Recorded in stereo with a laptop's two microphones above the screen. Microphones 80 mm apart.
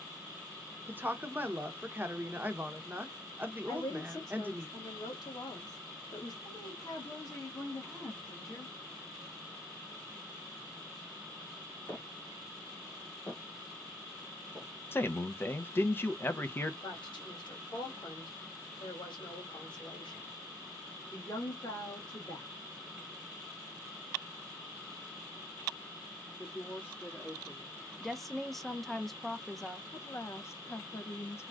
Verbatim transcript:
To talk of my love for Katerina Ivanovna, of the old man, and Demetrius. Someone wrote to Wallace. But at least how many tableaus are you going to have, Ginger? Say, Moonfay, didn't you ever hear? But to Mister Falkland, there was no consolation. The young Frau to back. The door stood open. Destiny sometimes proffers our at last, Catherine.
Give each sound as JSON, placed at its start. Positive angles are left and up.
{"t": 0.9, "sound": "a woman speaking", "side_deg": -25, "distance_m": 0.8}
{"t": 3.7, "sound": "a woman speaking", "side_deg": 55, "distance_m": 1.6}
{"t": 6.4, "sound": "a woman speaking", "side_deg": 60, "distance_m": 1.2}
{"t": 11.9, "sound": "footsteps", "side_deg": 35, "distance_m": 2.0}
{"t": 14.9, "sound": "a man speaking", "side_deg": 30, "distance_m": 0.6}
{"t": 16.8, "sound": "a woman speaking", "side_deg": 70, "distance_m": 2.0}
{"t": 21.1, "sound": "a woman speaking", "side_deg": 55, "distance_m": 1.5}
{"t": 26.4, "sound": "a woman speaking", "side_deg": 30, "distance_m": 1.7}
{"t": 28.0, "sound": "a woman speaking", "side_deg": 0, "distance_m": 0.7}
{"t": 29.9, "sound": "a woman speaking", "side_deg": 35, "distance_m": 0.5}